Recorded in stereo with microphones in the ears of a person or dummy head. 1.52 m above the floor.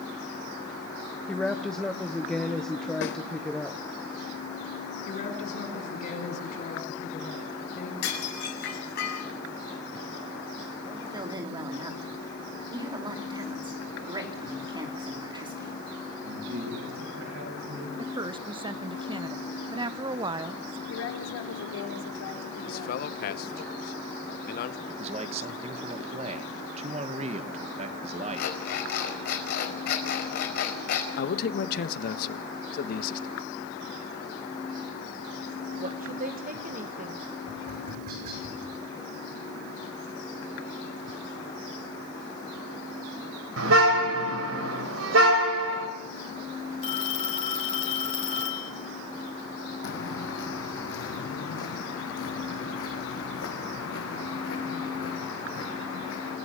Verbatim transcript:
He rapped his knuckles again as he tried to pick it up. He rapped his knuckles again as he tried to pick it up. Filled in well enough. You hear a lot of pounds. Great for mechanics and electricity. At first, we sent him to Canada, but after a while, he rapped his knuckles again as he tried to pick it up. His fellow passengers, and I'm it was like something from a play, too unreal to affect his life. I will take my chance of that, sir, said the assistant. What should they take anything?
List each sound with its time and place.
1.3 s a woman speaking: 10° left (ahead or behind), 1.0 m
3.0 s a snare drum: 60° left (ahead or behind), 2.5 m
5.0 s a woman speaking: 50° left (ahead or behind), 6 m
8.0 s dishes clattering: 50° left (ahead or behind), 7 m
10.9 s a woman speaking: 30° right (ahead or behind), 3 m
16.2 s a man speaking: 75° right (ahead or behind), 8 m
18.0 s a woman speaking: 30° right (ahead or behind), 0.8 m
20.9 s a woman speaking: 75° left (ahead or behind), 4.5 m
22.6 s a man speaking: 60° left (ahead or behind), 1.1 m
24.9 s a man speaking: 35° right (ahead or behind), 1.7 m
28.3 s an alarm clock: 50° left (ahead or behind), 4.5 m
31.2 s a man speaking: 60° left (ahead or behind), 1.5 m
35.8 s a woman speaking: 50° right (ahead or behind), 1.8 m
37.5 s tapping: 55° right (ahead or behind), 5.5 m
43.6 s a car horn: 75° right (ahead or behind), 3.5 m
46.8 s a phone ringing: 40° left (ahead or behind), 3 m
49.8 s footsteps: 65° left (ahead or behind), 3.5 m; by 56.4 s 60° left (ahead or behind), 8.5 m